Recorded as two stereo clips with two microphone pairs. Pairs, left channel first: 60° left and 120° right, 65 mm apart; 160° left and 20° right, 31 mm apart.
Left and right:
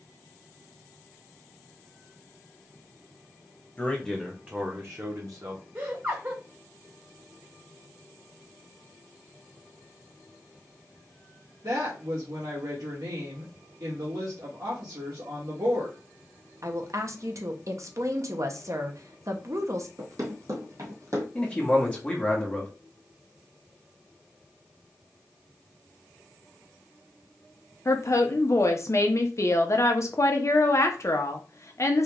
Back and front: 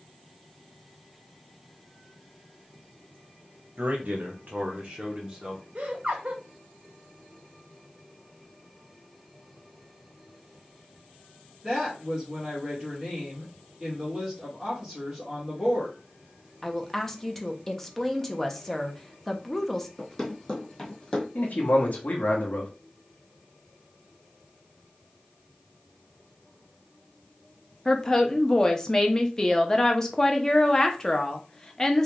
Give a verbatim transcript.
During dinner, Torres showed himself That was when I read your name in the list of officers on the board. I will ask you to explain to us, sir, the brutal... In a few moments, we were on the road. Her potent voice made me feel that I was quite a hero after all, and the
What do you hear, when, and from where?
3.8 s a man speaking: 10° right, 0.7 m; by 5.6 s 100° right, 1.3 m
5.8 s laughter: 75° right, 1.0 m
11.6 s a woman speaking: 105° right, 1.9 m
16.6 s a woman speaking: 120° right, 0.8 m
20.0 s running footsteps: 130° right, 2.5 m; by 21.2 s 145° right, 1.9 m
21.4 s a man speaking: 130° left, 1.1 m
27.9 s a woman speaking: 85° left, 0.7 m